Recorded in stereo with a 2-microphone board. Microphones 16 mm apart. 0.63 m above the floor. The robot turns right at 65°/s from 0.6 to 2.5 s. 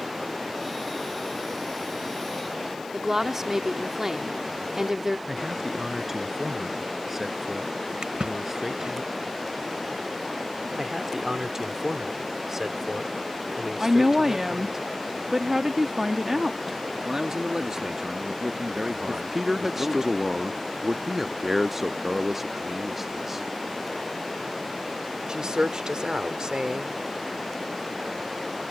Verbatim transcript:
The glottis may be inflamed, and if there... I have the honor to inform you, said Ford, coming straight to me. I have the honor to inform you, said Ford, coming straight to me. I know I am, but how did you find it out? When I was in the legislature, I was working very hard. If Peter had stood alone, would he have dared so perilous a claim as this? She searched us out, saying,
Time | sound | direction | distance
2.9 | a woman speaking | 30° right (ahead or behind) | ?
5.3 | a man speaking | 25° right (ahead or behind) | ?
8.0 | a splash | 75° right (ahead or behind) | ?
10.8 | a man speaking | 35° right (ahead or behind) | ?
13.8 | a woman speaking | 15° right (ahead or behind) | ?
17.1 | a man speaking | 40° right (ahead or behind) | ?
19.1 | a man speaking | 20° right (ahead or behind) | ?
25.3 | a woman speaking | 55° right (ahead or behind) | ?